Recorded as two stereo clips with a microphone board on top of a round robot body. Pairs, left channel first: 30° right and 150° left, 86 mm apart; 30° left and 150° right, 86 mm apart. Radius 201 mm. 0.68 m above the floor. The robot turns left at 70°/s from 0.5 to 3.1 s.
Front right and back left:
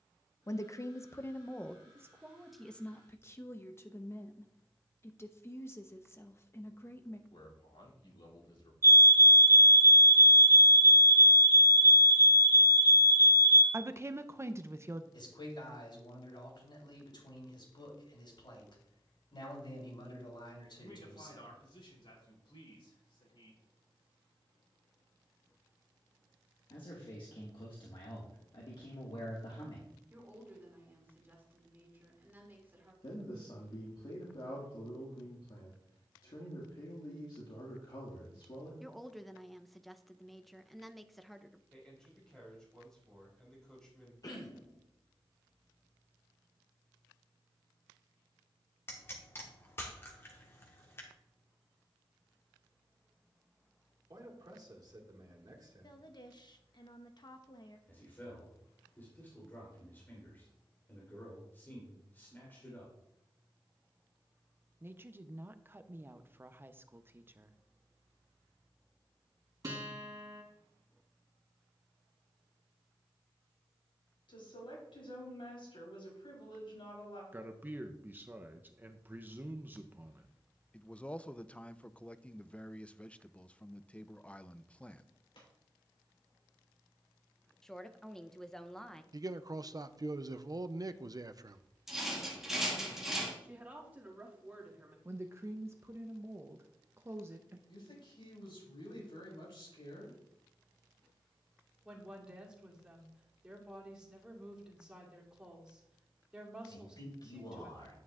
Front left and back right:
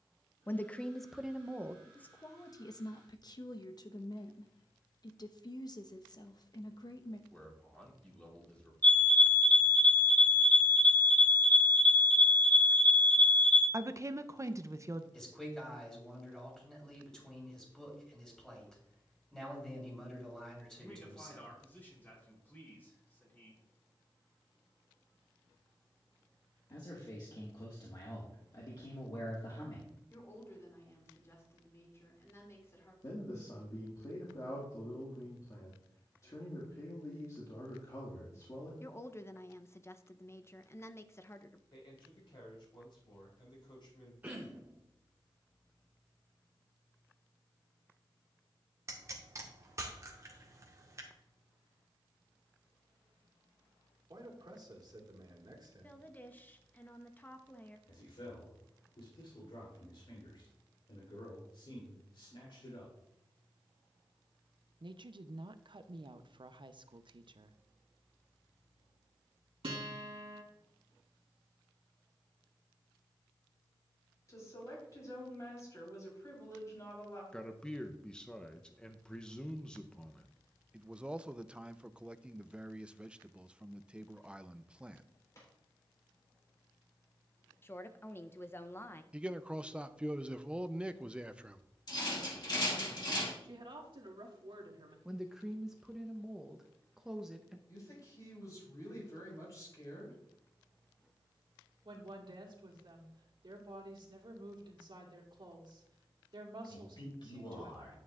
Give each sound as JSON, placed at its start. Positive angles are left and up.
{"t": 0.5, "sound": "a woman speaking", "azimuth_deg": -20, "distance_m": 0.8}
{"t": 1.9, "sound": "a woman speaking", "azimuth_deg": 105, "distance_m": 1.1}
{"t": 7.3, "sound": "a man speaking", "azimuth_deg": -45, "distance_m": 2.5}
{"t": 8.8, "sound": "a fire alarm", "azimuth_deg": 95, "distance_m": 3.0}
{"t": 13.7, "sound": "a woman speaking", "azimuth_deg": -175, "distance_m": 0.8}
{"t": 15.1, "sound": "a man speaking", "azimuth_deg": -50, "distance_m": 3.5}
{"t": 20.8, "sound": "a man speaking", "azimuth_deg": -35, "distance_m": 3.5}
{"t": 26.7, "sound": "a man speaking", "azimuth_deg": -10, "distance_m": 1.6}
{"t": 30.1, "sound": "a woman speaking", "azimuth_deg": 85, "distance_m": 2.5}
{"t": 33.0, "sound": "a man speaking", "azimuth_deg": -15, "distance_m": 1.8}
{"t": 38.8, "sound": "a woman speaking", "azimuth_deg": 60, "distance_m": 0.8}
{"t": 41.7, "sound": "a man speaking", "azimuth_deg": 50, "distance_m": 4.5}
{"t": 44.2, "sound": "throat clearing", "azimuth_deg": -80, "distance_m": 0.6}
{"t": 48.9, "sound": "a pop", "azimuth_deg": -95, "distance_m": 1.0}
{"t": 54.1, "sound": "a man speaking", "azimuth_deg": 180, "distance_m": 2.0}
{"t": 55.8, "sound": "a woman speaking", "azimuth_deg": -35, "distance_m": 1.2}
{"t": 57.9, "sound": "a man speaking", "azimuth_deg": 35, "distance_m": 2.5}
{"t": 64.8, "sound": "a woman speaking", "azimuth_deg": -150, "distance_m": 0.7}
{"t": 69.6, "sound": "a guitar", "azimuth_deg": -160, "distance_m": 2.5}
{"t": 74.3, "sound": "a woman speaking", "azimuth_deg": -20, "distance_m": 4.5}
{"t": 77.3, "sound": "a man speaking", "azimuth_deg": 100, "distance_m": 0.8}
{"t": 80.7, "sound": "a man speaking", "azimuth_deg": -85, "distance_m": 0.6}
{"t": 85.3, "sound": "a pop", "azimuth_deg": -20, "distance_m": 3.5}
{"t": 87.6, "sound": "a woman speaking", "azimuth_deg": 45, "distance_m": 0.7}
{"t": 89.1, "sound": "a man speaking", "azimuth_deg": 135, "distance_m": 0.6}
{"t": 91.9, "sound": "a rattle", "azimuth_deg": 65, "distance_m": 2.0}
{"t": 93.4, "sound": "a woman speaking", "azimuth_deg": -140, "distance_m": 1.9}
{"t": 95.0, "sound": "a woman speaking", "azimuth_deg": 130, "distance_m": 0.9}
{"t": 97.7, "sound": "a man speaking", "azimuth_deg": -20, "distance_m": 4.5}
{"t": 101.8, "sound": "a woman speaking", "azimuth_deg": -130, "distance_m": 2.5}
{"t": 106.7, "sound": "a man speaking", "azimuth_deg": 5, "distance_m": 5.0}